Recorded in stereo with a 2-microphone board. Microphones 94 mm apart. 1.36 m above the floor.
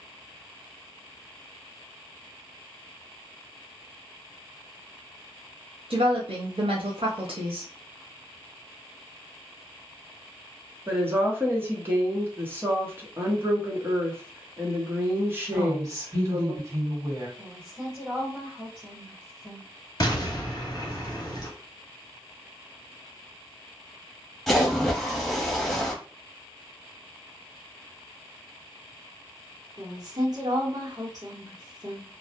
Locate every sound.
5.9 s a woman speaking: 70° right (ahead or behind), 0.6 m
10.9 s a woman speaking: 20° right (ahead or behind), 0.8 m
15.5 s a woman speaking: 35° right (ahead or behind), 1.2 m
17.4 s a woman speaking: centre (ahead or behind), 1.4 m
20.0 s an explosion: 40° left (ahead or behind), 1.4 m
24.5 s a splash: centre (ahead or behind), 0.9 m
29.8 s a woman speaking: 40° right (ahead or behind), 0.9 m